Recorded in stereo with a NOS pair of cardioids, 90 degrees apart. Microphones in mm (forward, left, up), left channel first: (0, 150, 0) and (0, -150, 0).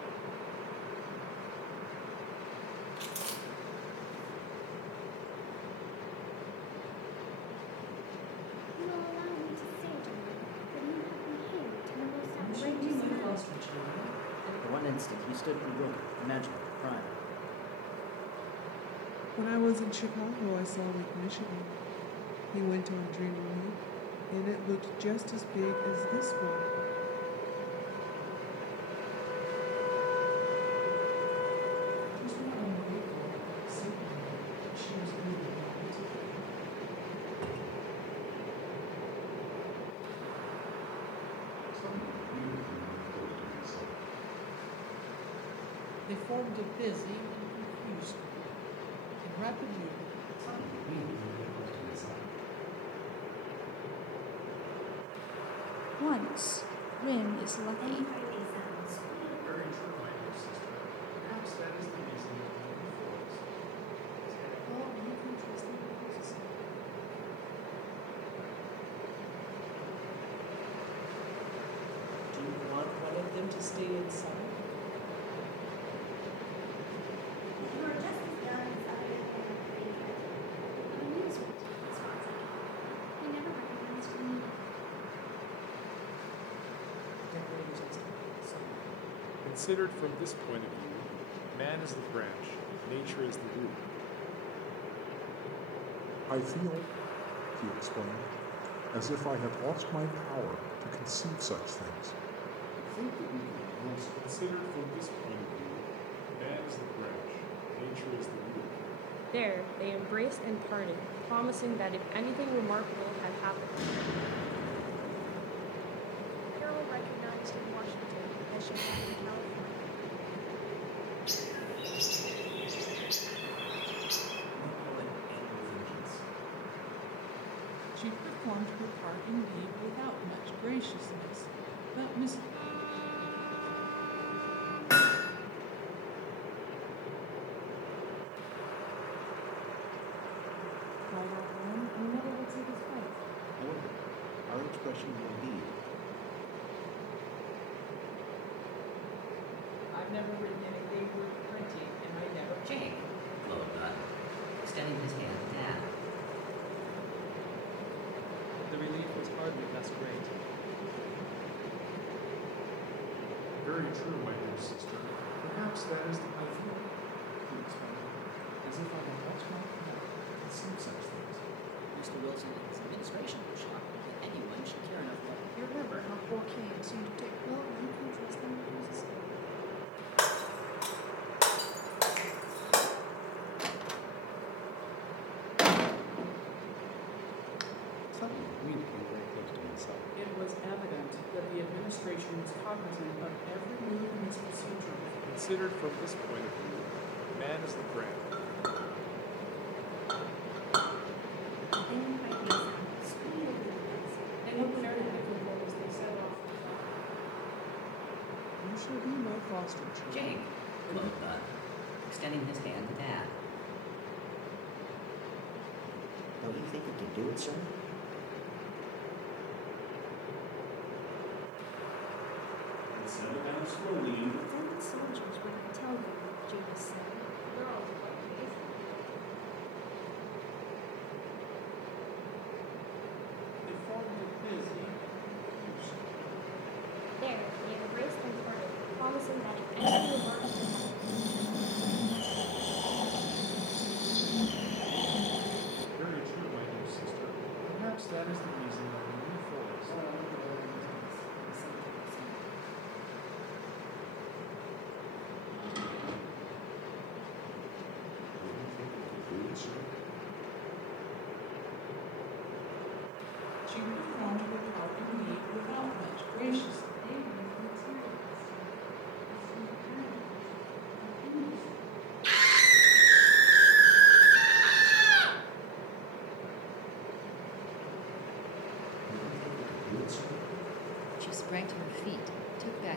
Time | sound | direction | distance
3.0 | chewing | 20° right | 1.8 m
8.8 | a woman speaking | 40° left | 0.6 m
12.4 | a woman speaking | 70° right | 4 m
14.6 | a man speaking | 45° left | 0.9 m
19.4 | a woman speaking | 40° left | 0.6 m
25.6 | a trumpet | 40° left | 1.2 m
32.2 | a woman speaking | 70° right | 4 m
37.4 | a cupboard door | 55° right | 1.0 m
41.7 | a man speaking | 50° right | 2 m
46.1 | a man speaking | 30° right | 1.0 m
50.4 | a man speaking | 70° right | 4 m
56.0 | a woman speaking | 15° left | 0.5 m
57.7 | a woman speaking | 60° right | 3.5 m
59.4 | a man speaking | 60° right | 3 m
64.7 | a woman speaking | 25° left | 1.8 m
72.3 | a woman speaking | 25° right | 1.3 m
77.6 | a woman speaking | 65° right | 3.5 m
80.9 | a woman speaking | 50° right | 2.5 m
87.3 | a man speaking | 35° left | 1.2 m
89.5 | a man speaking | 55° left | 0.6 m
96.3 | a man speaking | 10° right | 0.7 m
102.8 | a man speaking | 5° right | 1.5 m
104.2 | a man speaking | 30° right | 1.2 m
109.3 | a woman speaking | 35° right | 0.6 m
113.8 | an explosion | 45° left | 1.4 m
116.6 | a woman speaking | 65° right | 0.5 m
118.8 | breathing | 30° right | 1.0 m
121.3 | a bird | 20° left | 1.7 m
124.5 | a man speaking | 65° right | 3 m
128.0 | a woman speaking | 40° right | 0.7 m
132.5 | a violin | 65° right | 1.2 m
134.9 | hammering | 10° left | 1.5 m
141.1 | a woman speaking | 20° right | 0.7 m
143.6 | a man speaking | 25° right | 0.9 m
149.9 | a woman speaking | 35° left | 1.4 m
152.7 | a man speaking | 55° right | 2 m
158.7 | a man speaking | 50° right | 1.0 m
163.6 | a man speaking | 15° right | 1.5 m
166.4 | a man speaking | 70° right | 1.1 m
171.9 | a man speaking | 60° right | 1.0 m
175.6 | a woman speaking | 5° right | 1.1 m
177.4 | a woman speaking | 35° left | 0.9 m
180.2 | breaking glass | 25° left | 1.9 m
182.2 | a finger snap | 60° right | 3.5 m
183.6 | a door slam | 5° right | 0.6 m
188.1 | a man speaking | 40° left | 0.9 m
190.2 | a woman speaking | 5° left | 1.7 m
195.3 | a man speaking | straight ahead | 0.6 m
198.3 | a clink | 50° right | 1.2 m
201.8 | a woman speaking | 45° right | 1.5 m
204.4 | a woman speaking | 30° right | 2 m
208.6 | a woman speaking | 10° left | 0.8 m
210.1 | a man speaking | 30° left | 1.9 m
216.4 | a man speaking | 25° right | 1.0 m
222.9 | a man speaking | 30° left | 2.5 m
224.5 | a woman speaking | 50° left | 0.9 m
227.5 | a woman speaking | 55° right | 1.5 m
233.7 | a man speaking | 5° left | 2 m
237.2 | a woman speaking | 20° right | 1.4 m
239.8 | snoring | 25° left | 0.5 m
246.0 | a man speaking | 20° right | 0.9 m
249.9 | a man speaking | 25° left | 2.5 m
255.5 | a drawer | 15° right | 1.2 m
258.4 | a man speaking | 40° left | 1.8 m
263.7 | a woman speaking | 25° left | 3 m
266.9 | a woman speaking | 65° right | 4 m
272.2 | a scream | 55° right | 1.4 m
279.1 | a man speaking | 55° right | 3 m
281.2 | a woman speaking | 25° left | 0.6 m